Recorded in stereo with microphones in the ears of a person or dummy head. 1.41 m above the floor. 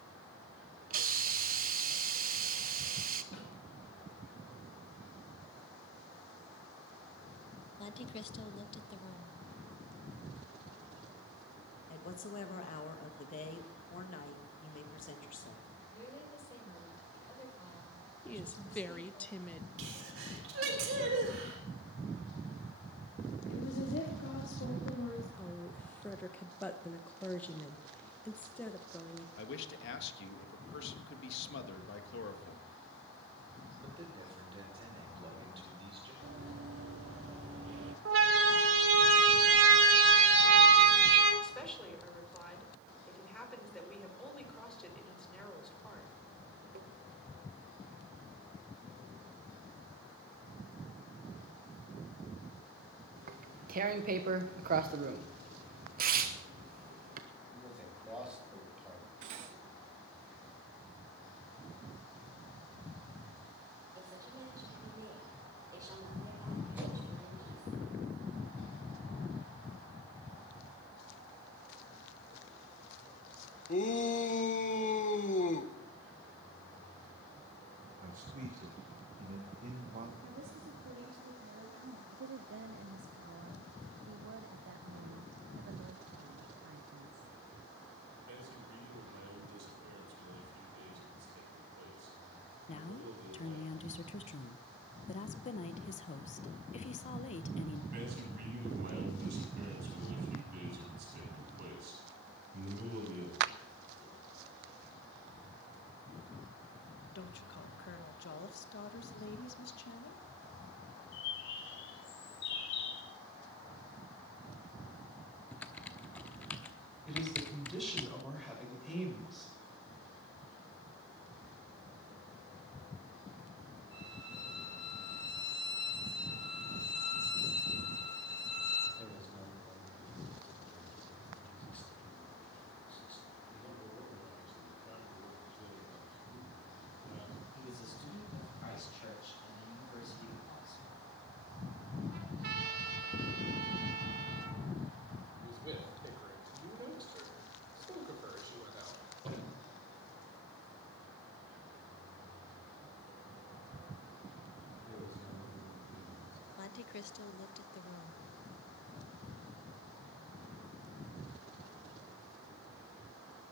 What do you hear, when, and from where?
0.9 s a hiss: 45° right (ahead or behind), 0.6 m
3.3 s a snare drum: 85° left, 6.5 m
7.8 s a woman speaking: 30° left (ahead or behind), 1.5 m
11.9 s a woman speaking: 50° left (ahead or behind), 1.9 m
15.9 s a woman speaking: 15° left (ahead or behind), 6.5 m
18.2 s a woman speaking: 10° left (ahead or behind), 1.0 m
19.8 s a sneeze: 70° right (ahead or behind), 3.5 m
23.5 s a woman speaking: 65° left (ahead or behind), 3 m
25.4 s a woman speaking: 10° left (ahead or behind), 1.1 m
29.4 s a man speaking: 70° left (ahead or behind), 2 m
33.8 s a man speaking: 30° right (ahead or behind), 6 m
36.2 s running footsteps: 50° right (ahead or behind), 3 m; by 38.0 s 40° right (ahead or behind), 1.9 m
38.0 s a siren: 80° right, 6.5 m; by 41.3 s 60° right (ahead or behind), 4.5 m
41.4 s a woman speaking: 5° left (ahead or behind), 4.5 m
46.8 s tapping: 55° right (ahead or behind), 1.3 m
53.2 s tearing paper: 45° right (ahead or behind), 1.2 m
57.5 s a man speaking: 5° right (ahead or behind), 7 m
59.2 s cutlery clinking: 40° right (ahead or behind), 0.9 m
64.0 s a woman speaking: 20° right (ahead or behind), 6.5 m
66.8 s a whoosh: 10° right (ahead or behind), 9 m
73.7 s a shout: 45° left (ahead or behind), 1.5 m
78.0 s a man speaking: 40° right (ahead or behind), 1.3 m
80.2 s a woman speaking: 90° right, 2.5 m
82.1 s a woman speaking: 75° right (ahead or behind), 0.7 m
88.3 s a man speaking: 70° right (ahead or behind), 6 m
92.7 s a woman speaking: 40° left (ahead or behind), 0.8 m
97.9 s a man speaking: 60° right (ahead or behind), 9.5 m
103.4 s a clap: 65° right (ahead or behind), 0.6 m
107.2 s a woman speaking: 65° left (ahead or behind), 1.4 m
111.1 s a bird: 65° left (ahead or behind), 4 m
115.5 s typing on a keyboard: 10° left (ahead or behind), 1.0 m
117.1 s a man speaking: 5° left (ahead or behind), 5.5 m
123.9 s a violin: 30° left (ahead or behind), 8 m
129.0 s a man speaking: 10° left (ahead or behind), 3.5 m
133.5 s a man speaking: 10° left (ahead or behind), 8 m
137.5 s a man speaking: 55° left (ahead or behind), 8 m
142.1 s a trumpet: 60° right (ahead or behind), 2.5 m
145.4 s a man speaking: 20° right (ahead or behind), 4 m
149.2 s a thud: 30° right (ahead or behind), 8 m
154.8 s a man speaking: 15° left (ahead or behind), 4 m
156.6 s a woman speaking: 60° left (ahead or behind), 0.7 m